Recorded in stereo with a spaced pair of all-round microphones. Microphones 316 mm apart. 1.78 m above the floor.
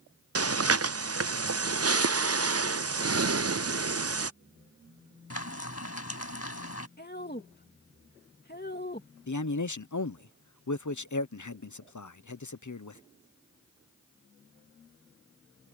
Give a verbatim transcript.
Help! Help! The ammunition only, with which Ayrton had been supplied, had disappeared with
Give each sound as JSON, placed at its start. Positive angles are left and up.
{"t": 0.3, "sound": "breathing", "side_deg": -50}
{"t": 5.3, "sound": "frying", "side_deg": 50}
{"t": 7.0, "sound": "a woman speaking", "side_deg": 30}
{"t": 9.3, "sound": "a man speaking", "side_deg": 65}